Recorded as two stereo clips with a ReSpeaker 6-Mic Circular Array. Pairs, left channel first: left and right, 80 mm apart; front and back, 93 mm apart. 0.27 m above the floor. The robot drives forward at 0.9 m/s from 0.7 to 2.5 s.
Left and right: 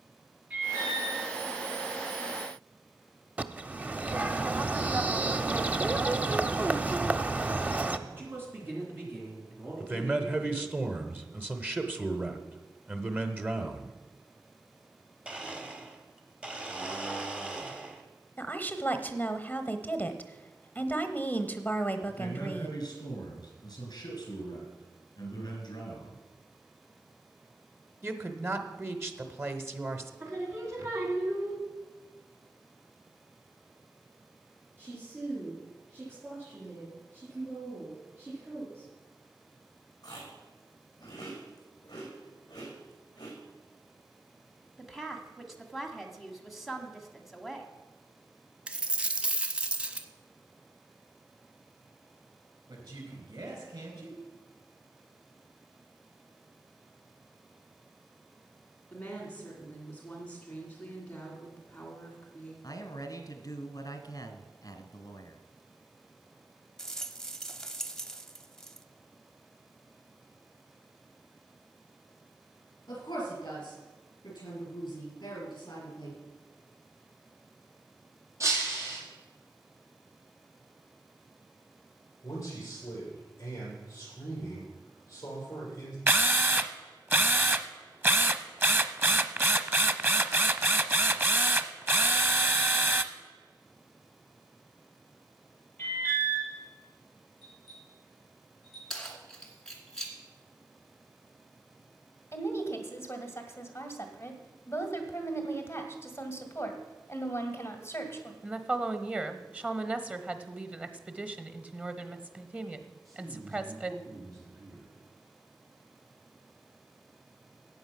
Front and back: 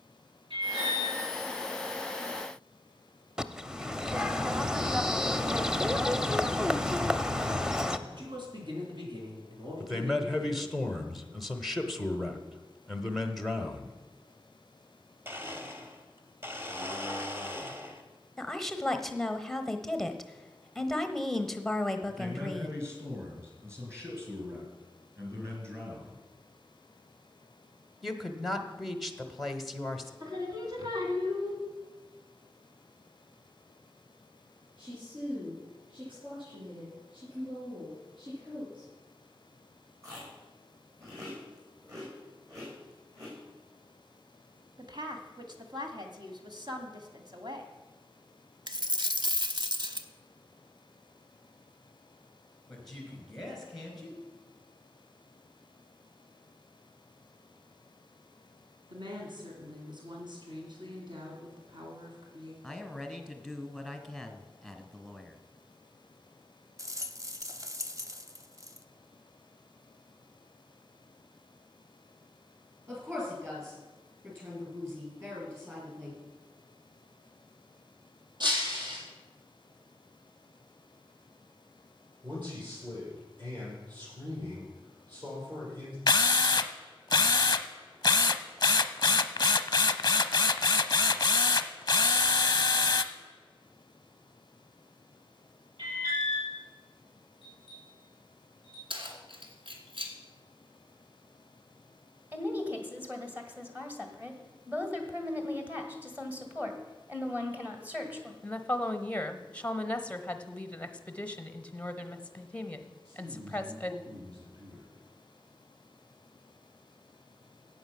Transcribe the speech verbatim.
They met heavy storms, and some ships were wrecked, and the men drowned. Now I should like to know how they did it, and I mean to borrow a book and read. They met heavy storms, and some ships were wrecked, and the men drowned. You could not reach the place you are... She sued, she expostulated, she condoled, she coaxed. The path which the Flatheads used was some distance away. But you can guess, can't you? The man certainly was one strangely endowed with the power of creation. I am ready to do what I can, added the lawyer. Of course it does, returned Woozy very decidedly. Once he slid, and, screaming, saw for an where the sexes are separate, both are permanently attached to some support, and the one cannot search for. In the following year, Shalmaneser had to lead an expedition into northern Mesopotamia and suppress a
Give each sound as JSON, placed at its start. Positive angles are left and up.
{"t": 0.5, "sound": "an alarm", "azimuth_deg": -160, "distance_m": 6.0}
{"t": 3.4, "sound": "a bird", "azimuth_deg": -110, "distance_m": 0.5}
{"t": 8.1, "sound": "a man speaking", "azimuth_deg": -150, "distance_m": 4.0}
{"t": 9.8, "sound": "a man speaking", "azimuth_deg": -95, "distance_m": 1.0}
{"t": 15.2, "sound": "a blender", "azimuth_deg": -150, "distance_m": 1.4}
{"t": 18.4, "sound": "a woman speaking", "azimuth_deg": 85, "distance_m": 0.9}
{"t": 22.1, "sound": "a man speaking", "azimuth_deg": 120, "distance_m": 4.0}
{"t": 28.0, "sound": "a woman speaking", "azimuth_deg": -90, "distance_m": 1.2}
{"t": 30.2, "sound": "singing", "azimuth_deg": -140, "distance_m": 2.0}
{"t": 34.8, "sound": "a woman speaking", "azimuth_deg": -155, "distance_m": 5.5}
{"t": 40.0, "sound": "chewing", "azimuth_deg": 130, "distance_m": 5.5}
{"t": 44.8, "sound": "a woman speaking", "azimuth_deg": -175, "distance_m": 1.6}
{"t": 48.7, "sound": "a dropped coin", "azimuth_deg": -165, "distance_m": 0.8}
{"t": 52.7, "sound": "a man speaking", "azimuth_deg": -90, "distance_m": 4.5}
{"t": 58.9, "sound": "a woman speaking", "azimuth_deg": 160, "distance_m": 2.5}
{"t": 62.6, "sound": "a man speaking", "azimuth_deg": 95, "distance_m": 1.5}
{"t": 66.8, "sound": "a rattle", "azimuth_deg": 170, "distance_m": 0.7}
{"t": 72.9, "sound": "a woman speaking", "azimuth_deg": 120, "distance_m": 6.5}
{"t": 78.4, "sound": "breaking glass", "azimuth_deg": -145, "distance_m": 4.0}
{"t": 82.2, "sound": "a man speaking", "azimuth_deg": 145, "distance_m": 8.0}
{"t": 86.1, "sound": "a drill", "azimuth_deg": -35, "distance_m": 0.6}
{"t": 95.8, "sound": "an alarm", "azimuth_deg": 155, "distance_m": 4.5}
{"t": 97.4, "sound": "a bell", "azimuth_deg": 180, "distance_m": 5.0}
{"t": 98.9, "sound": "keys jangling", "azimuth_deg": 170, "distance_m": 2.5}
{"t": 102.3, "sound": "a woman speaking", "azimuth_deg": 125, "distance_m": 1.7}
{"t": 108.4, "sound": "a woman speaking", "azimuth_deg": -50, "distance_m": 1.0}
{"t": 113.0, "sound": "a man speaking", "azimuth_deg": -140, "distance_m": 6.0}